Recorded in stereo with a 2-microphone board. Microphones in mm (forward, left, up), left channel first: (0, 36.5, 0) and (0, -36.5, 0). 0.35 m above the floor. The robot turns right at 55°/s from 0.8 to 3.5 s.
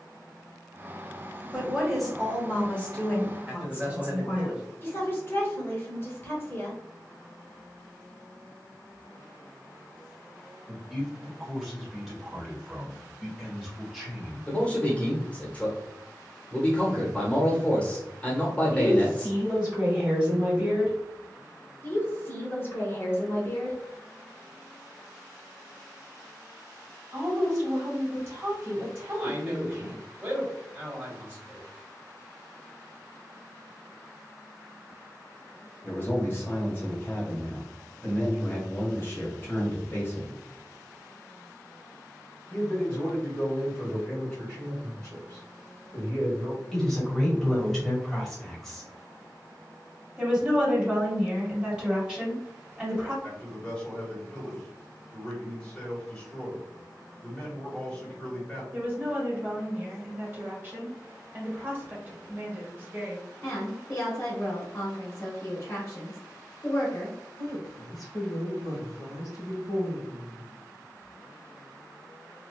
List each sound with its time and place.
1.4 s a woman speaking: 15° right (ahead or behind), 1.2 m; by 4.5 s 25° left (ahead or behind), 1.2 m
3.5 s a man speaking: 20° right (ahead or behind), 1.5 m
4.8 s a woman speaking: 30° left (ahead or behind), 1.2 m
10.7 s a man speaking: 5° right (ahead or behind), 1.4 m
14.5 s a man speaking: 15° left (ahead or behind), 0.9 m
18.7 s a woman speaking: 15° right (ahead or behind), 1.7 m
21.8 s a woman speaking: 30° left (ahead or behind), 1.0 m
27.1 s a woman speaking: 40° right (ahead or behind), 1.7 m
29.1 s a man speaking: 25° right (ahead or behind), 1.9 m
35.8 s a man speaking: 30° left (ahead or behind), 1.2 m
42.5 s a man speaking: 35° left (ahead or behind), 1.9 m
46.7 s a woman speaking: 5° left (ahead or behind), 1.7 m
50.2 s a woman speaking: 15° right (ahead or behind), 1.9 m
53.2 s a man speaking: 10° left (ahead or behind), 1.4 m
58.7 s a woman speaking: 30° right (ahead or behind), 1.3 m
63.4 s a woman speaking: 40° left (ahead or behind), 1.3 m
67.4 s a woman speaking: 55° left (ahead or behind), 1.5 m